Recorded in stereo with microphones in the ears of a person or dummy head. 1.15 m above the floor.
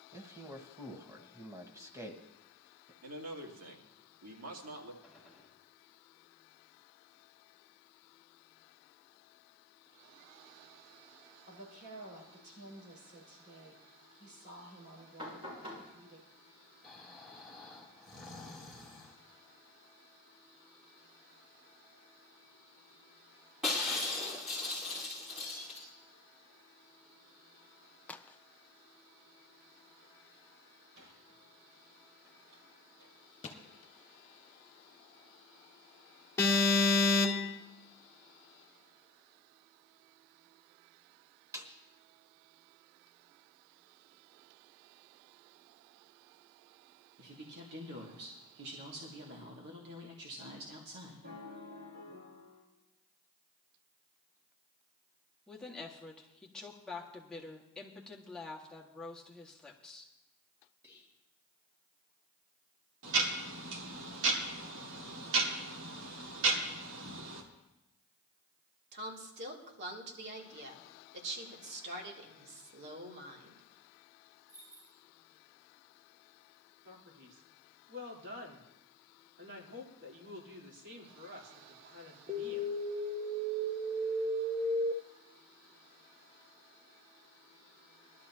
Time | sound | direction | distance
0.1 | a man speaking | 15° right (ahead or behind) | 1.4 m
3.0 | a man speaking | 75° right (ahead or behind) | 2.5 m
5.0 | a gunshot | centre (ahead or behind) | 6 m
11.5 | a woman speaking | 45° right (ahead or behind) | 5.5 m
15.2 | knocking | 25° right (ahead or behind) | 7.5 m
16.8 | snoring | centre (ahead or behind) | 2.5 m
23.6 | breaking glass | centre (ahead or behind) | 3.5 m
28.1 | a crack | 5° left (ahead or behind) | 0.5 m
30.9 | a sliding door | 65° right (ahead or behind) | 4.5 m
33.4 | a thud | 30° left (ahead or behind) | 2 m
36.4 | an alarm | 10° left (ahead or behind) | 2.0 m
41.5 | a snare drum | 10° right (ahead or behind) | 1.2 m
47.2 | a man speaking | 60° right (ahead or behind) | 2.5 m
51.2 | a piano | 55° right (ahead or behind) | 6.5 m
55.5 | a woman speaking | centre (ahead or behind) | 1.9 m
60.8 | whispering | 15° right (ahead or behind) | 2 m
63.0 | ticking | 70° right (ahead or behind) | 1.9 m
68.9 | a woman speaking | 60° right (ahead or behind) | 3 m
74.5 | keys jangling | 10° right (ahead or behind) | 7.5 m
76.8 | a man speaking | 60° right (ahead or behind) | 3.5 m
82.3 | an alarm | 20° right (ahead or behind) | 1.0 m